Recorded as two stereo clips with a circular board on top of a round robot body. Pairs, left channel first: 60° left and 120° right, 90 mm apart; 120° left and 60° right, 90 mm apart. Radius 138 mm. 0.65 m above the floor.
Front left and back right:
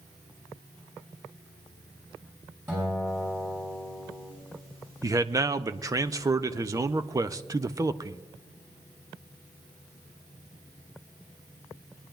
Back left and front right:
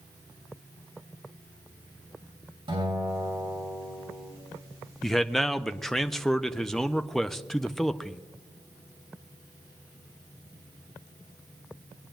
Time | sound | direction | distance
2.7 | a guitar | 50° right | 6.5 m
5.0 | a man speaking | 155° right | 0.7 m